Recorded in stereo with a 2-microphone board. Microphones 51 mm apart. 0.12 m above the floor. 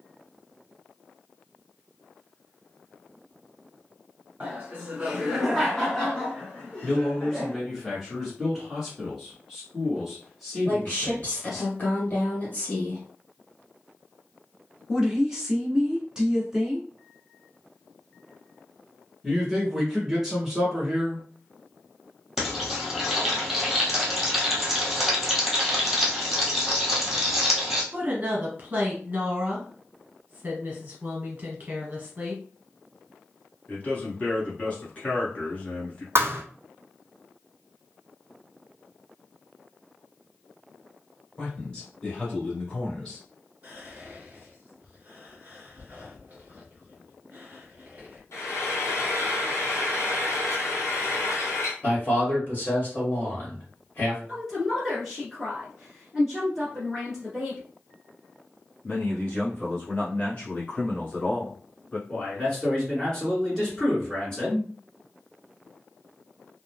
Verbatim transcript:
Mill owners and manufacturers built hospitals, schools, saving Like ships that have gone down at sea. Would he see me, do you think? Do you think we could get some supper here? Put another plate, Nora, said Missus Wilmington carelessly. It doesn't bear the best of characters, and if you... Frightened, they huddled in the corners. Thy father possessed a wand. Half. Oh, it's a mother, she cried, and jumped up and ran to the baby. Many of these young fellows were not naturally criminals at all. But why, that story's been absolutely disproved, Ranson.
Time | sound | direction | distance
4.4 | laughter | 30° right (ahead or behind) | 1.6 m
6.8 | a man speaking | centre (ahead or behind) | 1.2 m
10.7 | a woman speaking | 35° left (ahead or behind) | 2 m
14.9 | a woman speaking | 10° right (ahead or behind) | 1.1 m
19.2 | a man speaking | 5° right (ahead or behind) | 1.1 m
22.4 | frying | centre (ahead or behind) | 1.4 m
27.9 | a woman speaking | 30° right (ahead or behind) | 1.2 m
33.7 | a man speaking | 30° left (ahead or behind) | 1.4 m
36.1 | a thud | 60° right (ahead or behind) | 0.5 m
41.4 | a man speaking | 15° left (ahead or behind) | 2 m
43.6 | whispering | 25° right (ahead or behind) | 1.6 m
48.3 | frying | 70° left (ahead or behind) | 1.1 m
51.8 | a man speaking | 30° left (ahead or behind) | 1.9 m
54.3 | a woman speaking | centre (ahead or behind) | 1.3 m
58.8 | a man speaking | 25° left (ahead or behind) | 1.2 m
62.1 | a man speaking | 15° left (ahead or behind) | 1.7 m